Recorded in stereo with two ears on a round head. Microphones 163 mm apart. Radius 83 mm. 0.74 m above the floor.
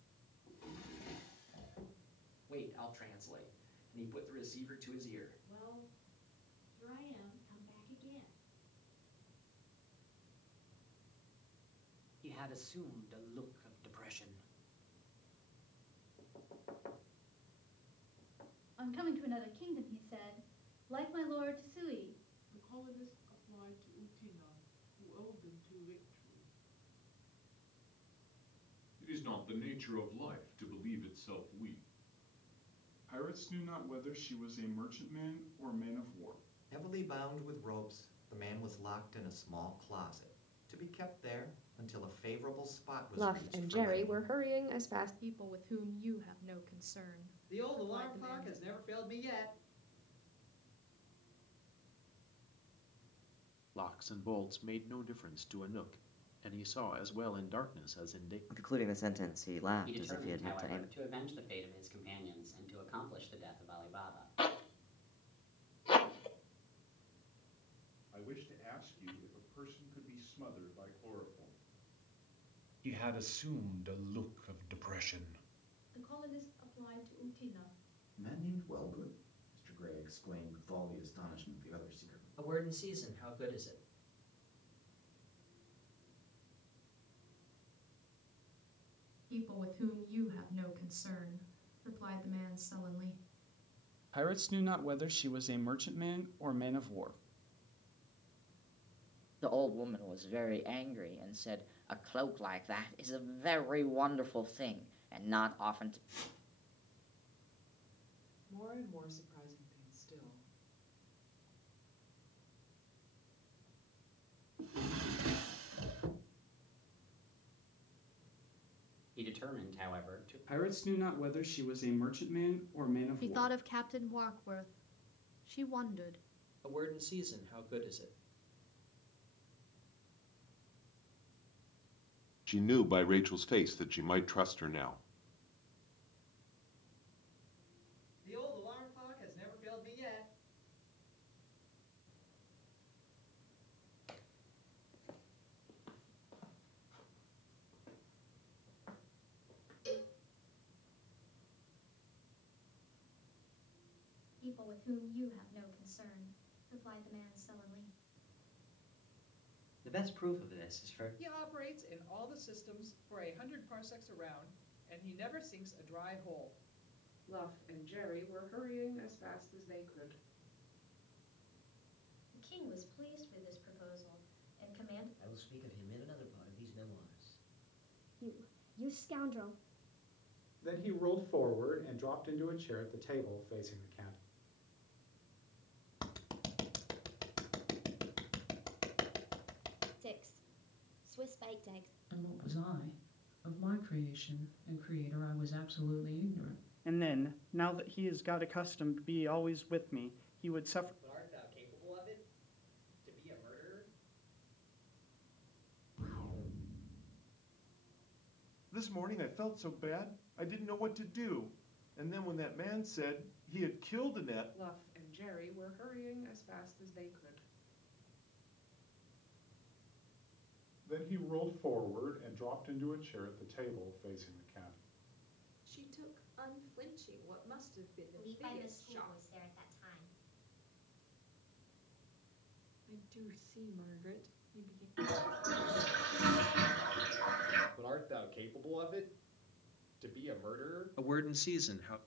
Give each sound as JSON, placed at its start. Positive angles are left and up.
{"t": 0.5, "sound": "a drawer", "side_deg": 50, "distance_m": 2.5}
{"t": 2.5, "sound": "a man speaking", "side_deg": 50, "distance_m": 5.0}
{"t": 5.5, "sound": "a woman speaking", "side_deg": 70, "distance_m": 5.5}
{"t": 12.2, "sound": "a man speaking", "side_deg": -5, "distance_m": 1.8}
{"t": 16.2, "sound": "knocking", "side_deg": 40, "distance_m": 1.8}
{"t": 18.8, "sound": "a woman speaking", "side_deg": -10, "distance_m": 3.5}
{"t": 22.5, "sound": "a woman speaking", "side_deg": 75, "distance_m": 6.0}
{"t": 29.0, "sound": "a man speaking", "side_deg": 50, "distance_m": 4.5}
{"t": 33.1, "sound": "a man speaking", "side_deg": 5, "distance_m": 5.0}
{"t": 36.7, "sound": "a man speaking", "side_deg": 70, "distance_m": 2.5}
{"t": 43.2, "sound": "a woman speaking", "side_deg": -25, "distance_m": 0.8}
{"t": 45.2, "sound": "a woman speaking", "side_deg": -50, "distance_m": 0.9}
{"t": 47.5, "sound": "a woman speaking", "side_deg": 65, "distance_m": 1.9}
{"t": 53.8, "sound": "a man speaking", "side_deg": 30, "distance_m": 0.8}
{"t": 58.5, "sound": "a man speaking", "side_deg": 15, "distance_m": 0.6}
{"t": 59.9, "sound": "a man speaking", "side_deg": 5, "distance_m": 4.0}
{"t": 64.4, "sound": "a zipper", "side_deg": 25, "distance_m": 1.2}
{"t": 68.1, "sound": "a man speaking", "side_deg": 15, "distance_m": 4.5}
{"t": 72.8, "sound": "a man speaking", "side_deg": -50, "distance_m": 1.3}
{"t": 75.9, "sound": "a woman speaking", "side_deg": 70, "distance_m": 2.0}
{"t": 78.2, "sound": "a man speaking", "side_deg": 55, "distance_m": 6.0}
{"t": 82.4, "sound": "a man speaking", "side_deg": 25, "distance_m": 5.0}
{"t": 89.3, "sound": "a woman speaking", "side_deg": -70, "distance_m": 3.5}
{"t": 94.1, "sound": "a man speaking", "side_deg": -25, "distance_m": 0.7}
{"t": 99.4, "sound": "a man speaking", "side_deg": -5, "distance_m": 0.9}
{"t": 106.1, "sound": "a whoosh", "side_deg": 60, "distance_m": 6.5}
{"t": 108.5, "sound": "a woman speaking", "side_deg": 15, "distance_m": 3.0}
{"t": 114.6, "sound": "a drawer", "side_deg": -85, "distance_m": 0.9}
{"t": 119.2, "sound": "a man speaking", "side_deg": -5, "distance_m": 3.0}
{"t": 120.5, "sound": "a man speaking", "side_deg": 50, "distance_m": 1.2}
{"t": 123.2, "sound": "a woman speaking", "side_deg": 55, "distance_m": 0.8}
{"t": 126.6, "sound": "a man speaking", "side_deg": -30, "distance_m": 1.1}
{"t": 132.5, "sound": "a man speaking", "side_deg": 25, "distance_m": 0.6}
{"t": 138.2, "sound": "a woman speaking", "side_deg": 50, "distance_m": 6.0}
{"t": 144.1, "sound": "footsteps", "side_deg": 0, "distance_m": 0.8}
{"t": 149.8, "sound": "a cowbell", "side_deg": 35, "distance_m": 4.0}
{"t": 154.4, "sound": "a woman speaking", "side_deg": 70, "distance_m": 4.0}
{"t": 159.8, "sound": "a man speaking", "side_deg": 40, "distance_m": 2.5}
{"t": 161.2, "sound": "a woman speaking", "side_deg": 45, "distance_m": 2.0}
{"t": 167.3, "sound": "a woman speaking", "side_deg": 65, "distance_m": 7.0}
{"t": 172.3, "sound": "a woman speaking", "side_deg": 70, "distance_m": 3.5}
{"t": 175.2, "sound": "a man speaking", "side_deg": 75, "distance_m": 4.0}
{"t": 178.2, "sound": "a woman speaking", "side_deg": -25, "distance_m": 0.7}
{"t": 180.6, "sound": "a man speaking", "side_deg": 70, "distance_m": 2.0}
{"t": 186.0, "sound": "a clap", "side_deg": 20, "distance_m": 0.9}
{"t": 190.0, "sound": "a woman speaking", "side_deg": -30, "distance_m": 1.2}
{"t": 192.1, "sound": "a woman speaking", "side_deg": 75, "distance_m": 4.0}
{"t": 196.8, "sound": "a man speaking", "side_deg": 10, "distance_m": 0.6}
{"t": 201.0, "sound": "a man speaking", "side_deg": -35, "distance_m": 3.0}
{"t": 206.0, "sound": "an explosion", "side_deg": 90, "distance_m": 4.0}
{"t": 208.7, "sound": "a man speaking", "side_deg": 15, "distance_m": 1.3}
{"t": 214.5, "sound": "a woman speaking", "side_deg": 45, "distance_m": 2.5}
{"t": 220.9, "sound": "a man speaking", "side_deg": 5, "distance_m": 4.0}
{"t": 225.7, "sound": "a woman speaking", "side_deg": -50, "distance_m": 2.5}
{"t": 228.2, "sound": "a woman speaking", "side_deg": 75, "distance_m": 5.0}
{"t": 232.9, "sound": "a woman speaking", "side_deg": -60, "distance_m": 1.8}
{"t": 235.0, "sound": "a toilet flushing", "side_deg": -65, "distance_m": 1.8}
{"t": 237.8, "sound": "a man speaking", "side_deg": -25, "distance_m": 1.9}
{"t": 241.0, "sound": "a man speaking", "side_deg": 55, "distance_m": 0.8}